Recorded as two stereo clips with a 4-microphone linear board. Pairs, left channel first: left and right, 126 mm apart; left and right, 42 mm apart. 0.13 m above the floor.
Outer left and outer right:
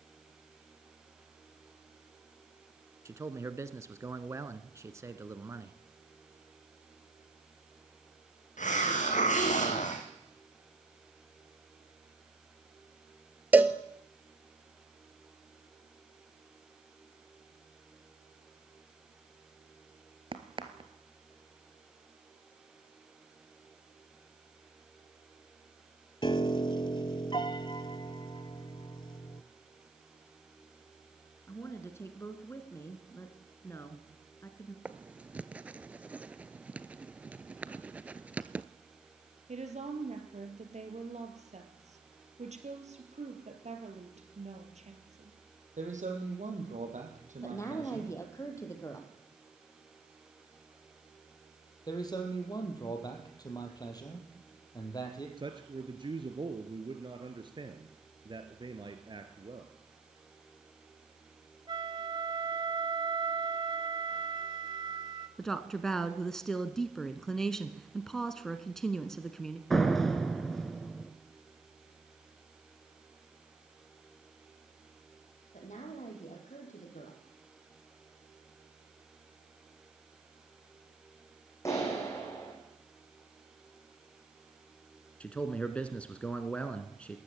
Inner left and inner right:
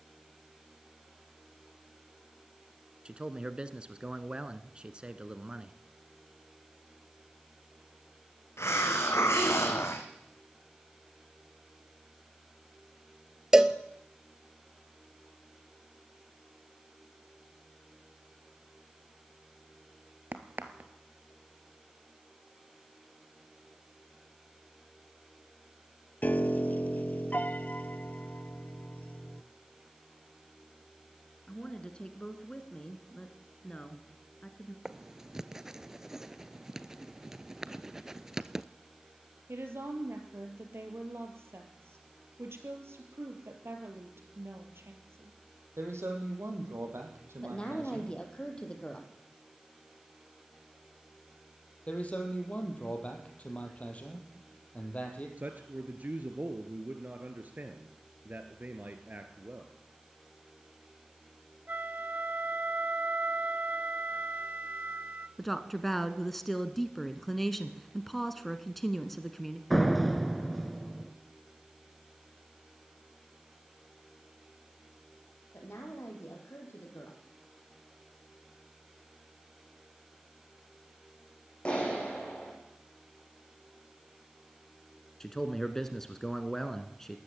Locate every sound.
3.0 s a man speaking: 25° right (ahead or behind), 1.2 m
8.6 s a hiss: 80° left, 3 m
13.5 s a cowbell: 15° right (ahead or behind), 0.9 m
20.3 s a crack: 45° right (ahead or behind), 1.5 m
26.2 s a piano: 40° left (ahead or behind), 0.6 m
31.5 s a woman speaking: 20° left (ahead or behind), 1.7 m
34.9 s writing: 10° right (ahead or behind), 0.5 m
39.5 s a woman speaking: 65° right (ahead or behind), 3.5 m
45.8 s a man speaking: 75° right (ahead or behind), 4.5 m
47.4 s a woman speaking: 25° left (ahead or behind), 3.5 m
51.9 s a man speaking: 30° left (ahead or behind), 4 m
55.4 s a man speaking: 40° right (ahead or behind), 1.7 m
61.7 s a flute: 40° right (ahead or behind), 0.7 m
65.4 s a woman speaking: 5° left (ahead or behind), 1.3 m
69.7 s a door slam: 5° left (ahead or behind), 1.3 m
75.5 s a woman speaking: 75° left (ahead or behind), 5.5 m
81.7 s a clap: 25° left (ahead or behind), 7.5 m
85.2 s a man speaking: 10° left (ahead or behind), 1.4 m